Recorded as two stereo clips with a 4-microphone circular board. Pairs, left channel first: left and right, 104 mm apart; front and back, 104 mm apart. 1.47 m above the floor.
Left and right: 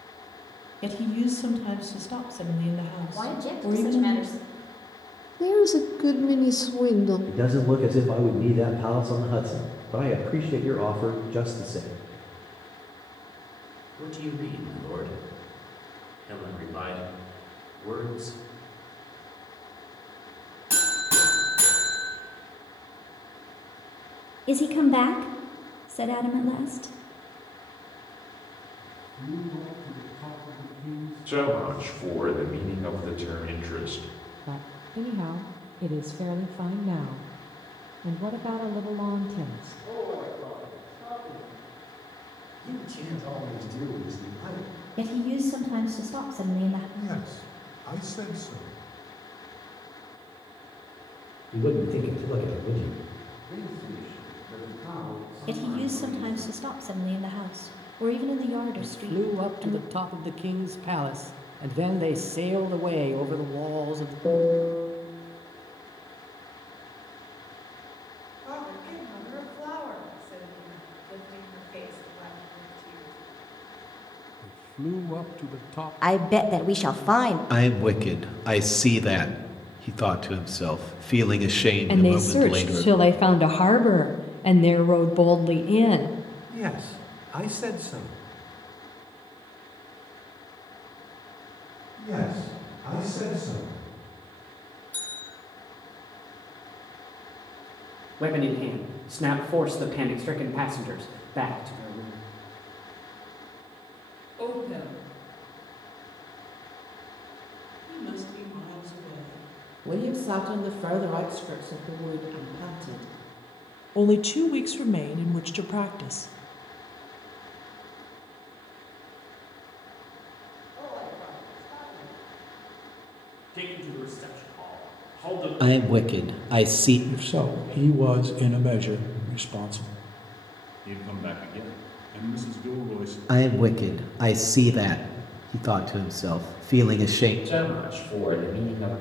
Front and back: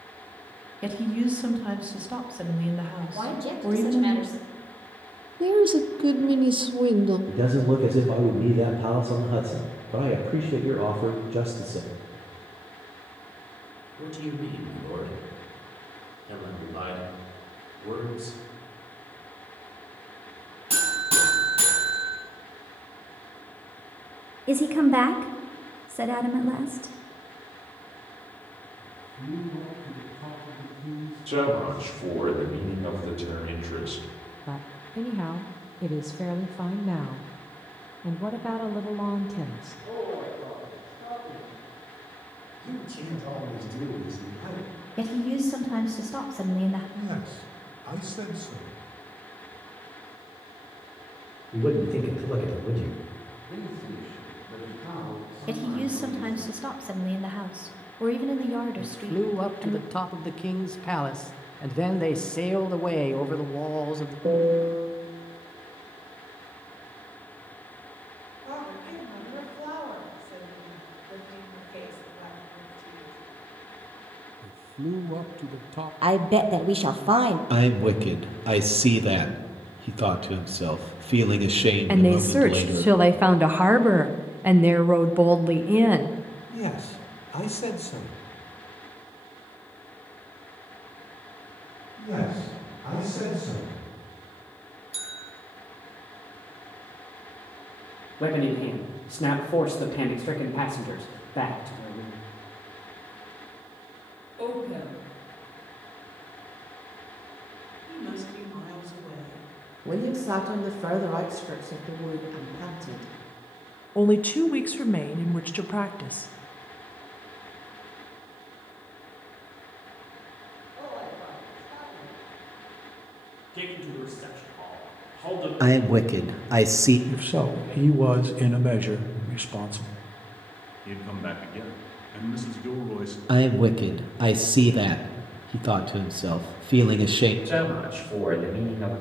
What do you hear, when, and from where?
0.8 s a woman speaking: 105° left, 1.5 m
3.1 s a woman speaking: 145° left, 2.5 m
5.4 s a woman speaking: 145° left, 0.7 m
7.3 s a man speaking: 165° right, 1.1 m
14.0 s a man speaking: 175° right, 4 m
20.7 s a buzzer: 155° right, 7 m
24.5 s a woman speaking: 110° left, 0.7 m
28.8 s a man speaking: 165° right, 7 m
31.3 s a man speaking: 165° right, 3 m
34.5 s a woman speaking: 90° right, 0.6 m
39.8 s a man speaking: 170° right, 3.5 m
42.6 s a man speaking: 145° right, 6 m
45.0 s a woman speaking: 90° right, 1.2 m
46.9 s a man speaking: 140° left, 1.6 m
51.5 s a man speaking: 95° left, 2.0 m
53.5 s a man speaking: 155° right, 5 m
55.5 s a woman speaking: 105° right, 1.2 m
58.8 s a man speaking: 80° right, 0.8 m
64.2 s a piano: 160° right, 1.8 m
68.5 s a woman speaking: 175° right, 5.5 m
74.4 s a man speaking: 170° left, 0.5 m
76.0 s a woman speaking: 175° left, 0.8 m
77.5 s a man speaking: 175° left, 0.8 m
81.9 s a woman speaking: 110° left, 0.7 m
86.5 s a man speaking: 15° right, 1.1 m
92.0 s a man speaking: 130° right, 6 m
94.9 s a bell: 165° left, 2 m
98.2 s a man speaking: 40° right, 1.1 m
104.4 s a woman speaking: 170° left, 5.5 m
107.9 s a woman speaking: 110° left, 4 m
109.8 s a woman speaking: 120° right, 1.4 m
114.0 s a woman speaking: 75° left, 0.7 m
120.8 s a man speaking: 150° left, 5 m
123.5 s a man speaking: 155° left, 5.5 m
125.6 s a man speaking: 120° right, 0.7 m
127.1 s a man speaking: 110° right, 1.0 m
130.8 s a man speaking: 85° right, 1.8 m
133.3 s a man speaking: 145° right, 0.6 m
137.4 s a man speaking: 110° left, 3.5 m